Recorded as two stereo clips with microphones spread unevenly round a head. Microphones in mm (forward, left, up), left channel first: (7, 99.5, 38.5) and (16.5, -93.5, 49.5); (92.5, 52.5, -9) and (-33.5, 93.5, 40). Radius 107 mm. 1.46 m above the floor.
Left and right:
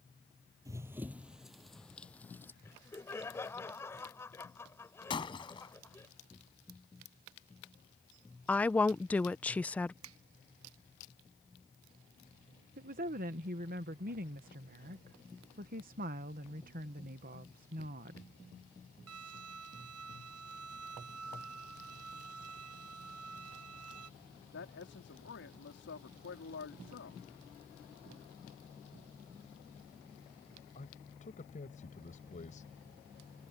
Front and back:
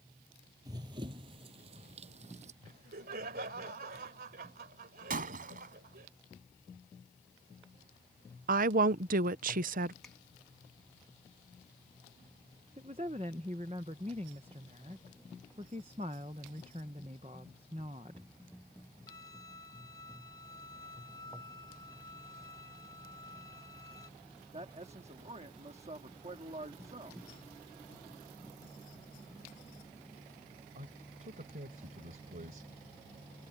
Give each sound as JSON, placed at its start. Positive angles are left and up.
{"t": 0.7, "sound": "running footsteps", "azimuth_deg": -155}
{"t": 2.6, "sound": "laughter", "azimuth_deg": 170}
{"t": 5.1, "sound": "breaking glass", "azimuth_deg": 160}
{"t": 8.5, "sound": "a woman speaking", "azimuth_deg": 175}
{"t": 10.0, "sound": "a finger snap", "azimuth_deg": -110}
{"t": 12.8, "sound": "a woman speaking", "azimuth_deg": -135}
{"t": 19.1, "sound": "a violin", "azimuth_deg": -100}
{"t": 24.5, "sound": "a man speaking", "azimuth_deg": 125}
{"t": 30.8, "sound": "a man speaking", "azimuth_deg": 150}